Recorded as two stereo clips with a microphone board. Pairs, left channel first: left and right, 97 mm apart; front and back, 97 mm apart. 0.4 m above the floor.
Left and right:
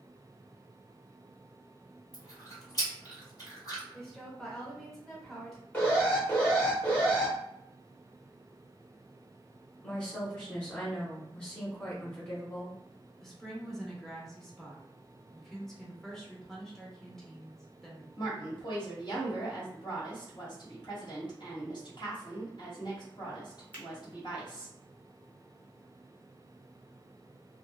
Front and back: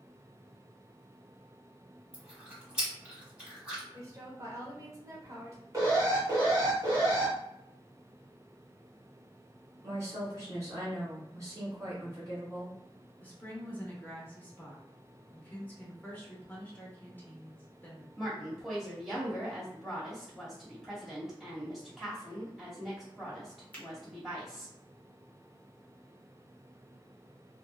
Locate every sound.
2.1 s chewing: 105° left, 1.8 m
3.9 s a woman speaking: 170° left, 0.9 m
5.7 s an alarm: 155° left, 1.2 m
9.8 s a woman speaking: 160° left, 1.3 m
13.2 s a woman speaking: 15° left, 0.8 m
18.2 s a woman speaking: 95° left, 1.5 m
23.7 s a finger snap: 45° left, 0.8 m